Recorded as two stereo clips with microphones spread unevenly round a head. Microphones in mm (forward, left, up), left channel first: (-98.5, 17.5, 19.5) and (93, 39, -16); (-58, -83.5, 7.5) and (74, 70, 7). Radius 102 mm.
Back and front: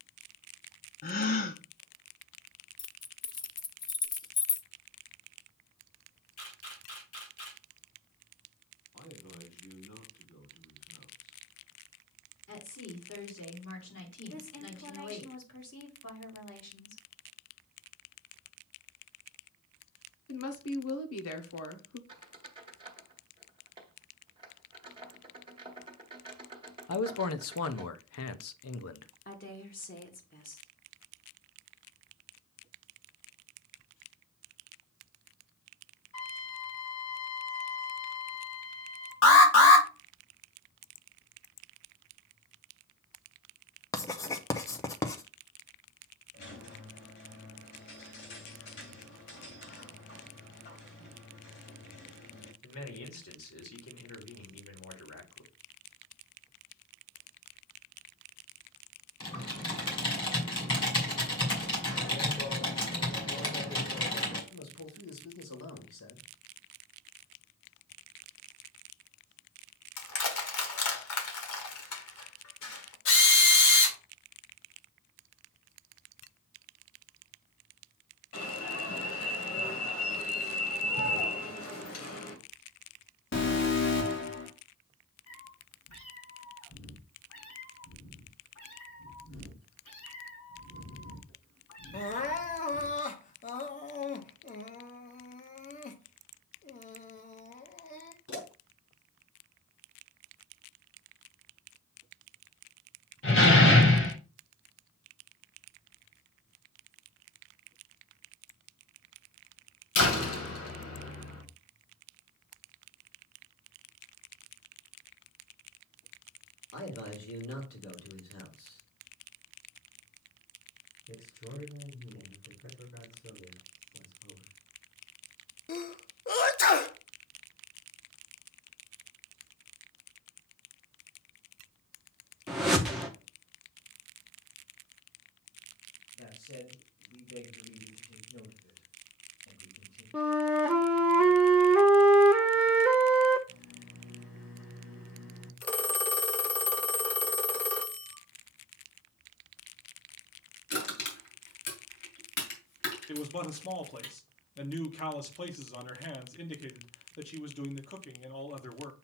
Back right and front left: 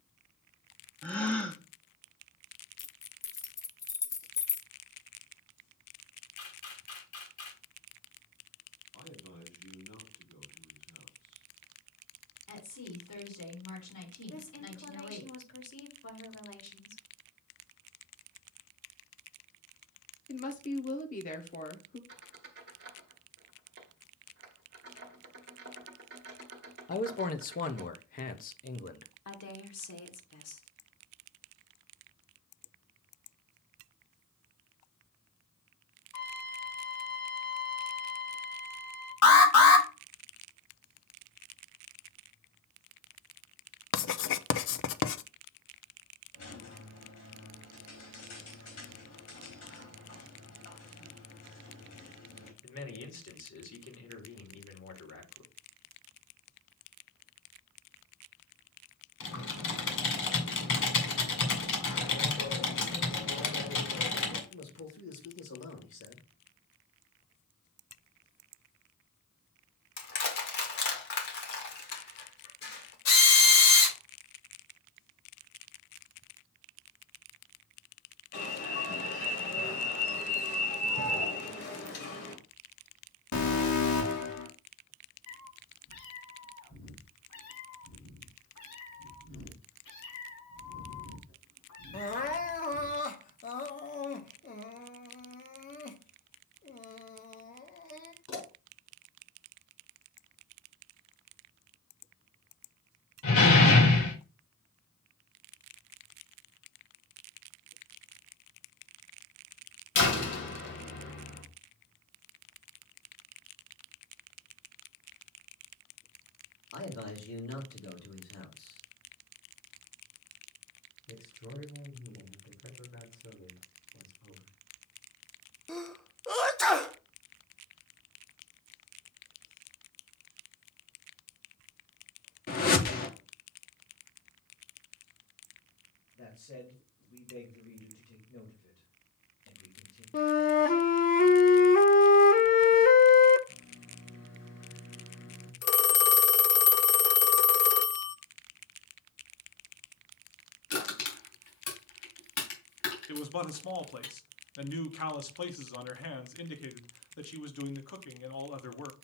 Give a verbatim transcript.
I advise you not to go to his house. At sea, Thursday, March nineteenth, this inclination was perceived by her relations. It must be Willoughby, therefore, who... I was born at Swanmore, Hants, England. I dare say it's best. In many instances, he can intervene even more directly. You must pull through this business alone, he said. I advise you not to go to his house. The extraordinary healing of the Petrograd Soviet was over. That said, we beg the reader to take note of it, and we continue. It was but a small place, and new callous places on her hands indicated that she was doing the cooking and all other work.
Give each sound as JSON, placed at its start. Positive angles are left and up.
{"t": 1.0, "sound": "a gasp", "azimuth_deg": 145, "distance_m": 0.8}
{"t": 2.8, "sound": "keys jangling", "azimuth_deg": 165, "distance_m": 0.5}
{"t": 6.4, "sound": "a camera shutter", "azimuth_deg": -145, "distance_m": 4.5}
{"t": 8.9, "sound": "a man speaking", "azimuth_deg": -155, "distance_m": 5.0}
{"t": 12.5, "sound": "a woman speaking", "azimuth_deg": -140, "distance_m": 3.5}
{"t": 14.3, "sound": "a woman speaking", "azimuth_deg": -155, "distance_m": 3.5}
{"t": 20.3, "sound": "a woman speaking", "azimuth_deg": 175, "distance_m": 1.3}
{"t": 22.1, "sound": "a squeak", "azimuth_deg": 75, "distance_m": 1.3}
{"t": 26.9, "sound": "a man speaking", "azimuth_deg": 180, "distance_m": 0.8}
{"t": 29.2, "sound": "a woman speaking", "azimuth_deg": -120, "distance_m": 1.9}
{"t": 36.1, "sound": "a trumpet", "azimuth_deg": -145, "distance_m": 4.0}
{"t": 39.2, "sound": "an alarm", "azimuth_deg": -140, "distance_m": 2.0}
{"t": 43.9, "sound": "writing", "azimuth_deg": -100, "distance_m": 0.5}
{"t": 46.3, "sound": "a squeak", "azimuth_deg": -135, "distance_m": 4.0}
{"t": 52.6, "sound": "a man speaking", "azimuth_deg": -165, "distance_m": 2.5}
{"t": 59.2, "sound": "typing on a keyboard", "azimuth_deg": -110, "distance_m": 2.0}
{"t": 64.5, "sound": "a man speaking", "azimuth_deg": -160, "distance_m": 2.5}
{"t": 70.0, "sound": "crushing", "azimuth_deg": -170, "distance_m": 1.8}
{"t": 73.0, "sound": "a drill", "azimuth_deg": -140, "distance_m": 4.0}
{"t": 78.3, "sound": "an alarm", "azimuth_deg": -165, "distance_m": 3.0}
{"t": 83.3, "sound": "an alarm", "azimuth_deg": -135, "distance_m": 2.0}
{"t": 85.3, "sound": "a cat meowing", "azimuth_deg": -155, "distance_m": 5.5}
{"t": 91.9, "sound": "crying", "azimuth_deg": -165, "distance_m": 0.9}
{"t": 98.3, "sound": "a pop", "azimuth_deg": -140, "distance_m": 5.5}
{"t": 103.2, "sound": "a door slam", "azimuth_deg": -135, "distance_m": 3.5}
{"t": 110.0, "sound": "a door slam", "azimuth_deg": -170, "distance_m": 2.5}
{"t": 116.7, "sound": "a man speaking", "azimuth_deg": -155, "distance_m": 2.5}
{"t": 121.1, "sound": "a man speaking", "azimuth_deg": -135, "distance_m": 5.0}
{"t": 125.7, "sound": "a sneeze", "azimuth_deg": 140, "distance_m": 0.7}
{"t": 132.5, "sound": "a whoosh", "azimuth_deg": -80, "distance_m": 1.0}
{"t": 136.2, "sound": "a man speaking", "azimuth_deg": -165, "distance_m": 2.5}
{"t": 140.1, "sound": "a flute", "azimuth_deg": -80, "distance_m": 0.6}
{"t": 143.5, "sound": "a microwave", "azimuth_deg": -140, "distance_m": 5.0}
{"t": 145.6, "sound": "a phone ringing", "azimuth_deg": -95, "distance_m": 0.5}
{"t": 150.7, "sound": "crushing", "azimuth_deg": -145, "distance_m": 3.0}
{"t": 153.1, "sound": "a man speaking", "azimuth_deg": -110, "distance_m": 1.3}